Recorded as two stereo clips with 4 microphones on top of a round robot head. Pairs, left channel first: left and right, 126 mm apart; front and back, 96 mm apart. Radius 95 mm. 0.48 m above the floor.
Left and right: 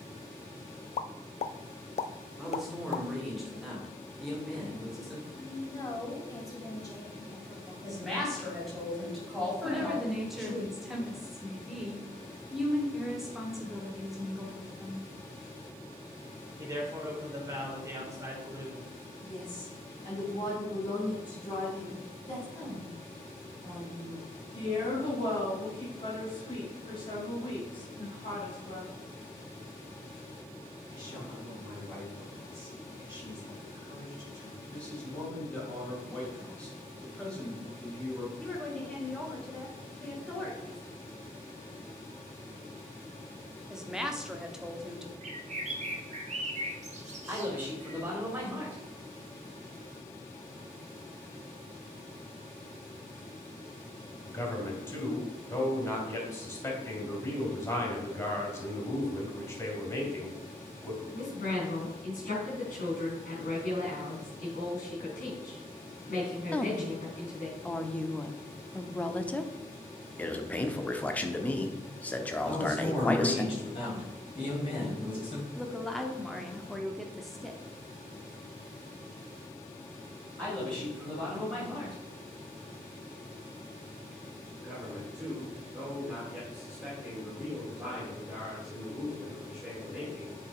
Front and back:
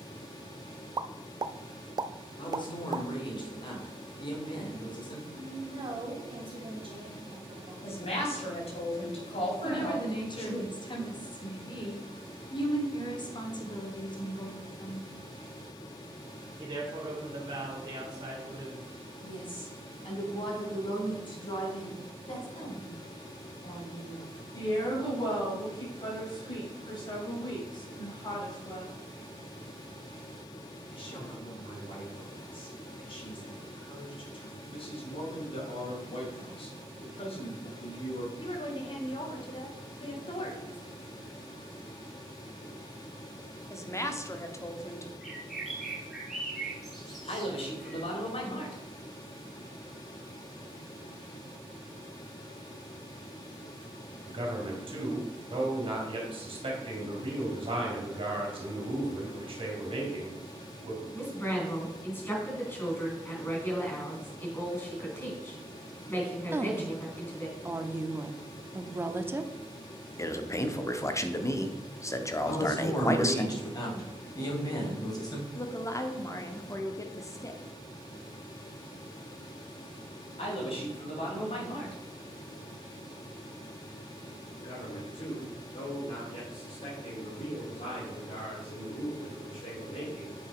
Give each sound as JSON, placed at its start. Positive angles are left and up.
{"t": 1.0, "sound": "a pop", "azimuth_deg": 130, "distance_m": 0.5}
{"t": 2.4, "sound": "a man speaking", "azimuth_deg": 0, "distance_m": 2.0}
{"t": 5.3, "sound": "a woman speaking", "azimuth_deg": 155, "distance_m": 3.0}
{"t": 7.8, "sound": "a woman speaking", "azimuth_deg": 0, "distance_m": 2.5}
{"t": 9.6, "sound": "a woman speaking", "azimuth_deg": 0, "distance_m": 1.7}
{"t": 16.6, "sound": "a man speaking", "azimuth_deg": -150, "distance_m": 2.0}
{"t": 19.2, "sound": "a woman speaking", "azimuth_deg": 30, "distance_m": 4.0}
{"t": 22.6, "sound": "a woman speaking", "azimuth_deg": 15, "distance_m": 3.5}
{"t": 24.5, "sound": "a woman speaking", "azimuth_deg": 40, "distance_m": 4.0}
{"t": 30.9, "sound": "a woman speaking", "azimuth_deg": 25, "distance_m": 4.0}
{"t": 34.7, "sound": "a man speaking", "azimuth_deg": 10, "distance_m": 2.5}
{"t": 38.4, "sound": "a woman speaking", "azimuth_deg": 10, "distance_m": 1.9}
{"t": 43.7, "sound": "a woman speaking", "azimuth_deg": -10, "distance_m": 1.0}
{"t": 45.2, "sound": "a bird", "azimuth_deg": -95, "distance_m": 1.4}
{"t": 47.3, "sound": "a man speaking", "azimuth_deg": -15, "distance_m": 2.0}
{"t": 54.3, "sound": "a man speaking", "azimuth_deg": 155, "distance_m": 3.5}
{"t": 61.1, "sound": "a woman speaking", "azimuth_deg": 65, "distance_m": 4.5}
{"t": 66.5, "sound": "a woman speaking", "azimuth_deg": 155, "distance_m": 0.8}
{"t": 70.2, "sound": "a man speaking", "azimuth_deg": 20, "distance_m": 0.8}
{"t": 72.4, "sound": "a man speaking", "azimuth_deg": 45, "distance_m": 3.5}
{"t": 75.5, "sound": "a woman speaking", "azimuth_deg": 5, "distance_m": 0.9}
{"t": 80.4, "sound": "a man speaking", "azimuth_deg": 5, "distance_m": 2.5}
{"t": 84.6, "sound": "a man speaking", "azimuth_deg": -5, "distance_m": 2.5}